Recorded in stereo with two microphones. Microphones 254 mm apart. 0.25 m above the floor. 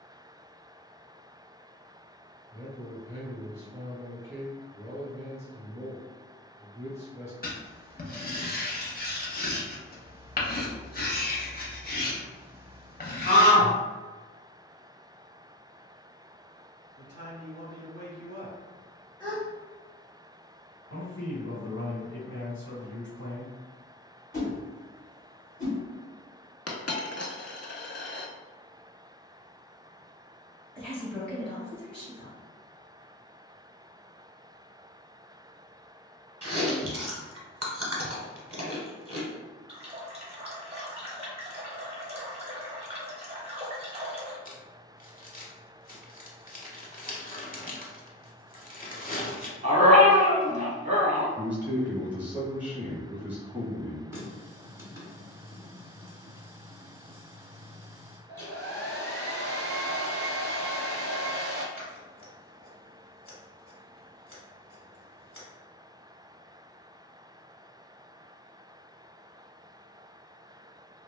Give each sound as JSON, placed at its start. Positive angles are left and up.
{"t": 2.5, "sound": "a man speaking", "side_deg": 10, "distance_m": 1.6}
{"t": 7.4, "sound": "writing", "side_deg": 40, "distance_m": 0.5}
{"t": 13.2, "sound": "a scream", "side_deg": -20, "distance_m": 1.3}
{"t": 17.0, "sound": "a man speaking", "side_deg": 40, "distance_m": 1.3}
{"t": 19.2, "sound": "a gasp", "side_deg": 15, "distance_m": 1.0}
{"t": 20.9, "sound": "a man speaking", "side_deg": 45, "distance_m": 1.8}
{"t": 24.3, "sound": "a whoosh", "side_deg": 35, "distance_m": 1.7}
{"t": 26.7, "sound": "a dropped coin", "side_deg": 70, "distance_m": 0.6}
{"t": 30.8, "sound": "a woman speaking", "side_deg": 5, "distance_m": 1.6}
{"t": 36.4, "sound": "chewing", "side_deg": -70, "distance_m": 0.7}
{"t": 39.7, "sound": "a running tap", "side_deg": -25, "distance_m": 0.8}
{"t": 44.5, "sound": "crumpling", "side_deg": 35, "distance_m": 0.6}
{"t": 49.6, "sound": "a dog barking", "side_deg": -30, "distance_m": 0.8}
{"t": 51.4, "sound": "a man speaking", "side_deg": -5, "distance_m": 0.9}
{"t": 54.1, "sound": "a running tap", "side_deg": -10, "distance_m": 0.8}
{"t": 58.3, "sound": "a hair dryer", "side_deg": -65, "distance_m": 0.8}
{"t": 61.8, "sound": "scissors", "side_deg": 55, "distance_m": 1.1}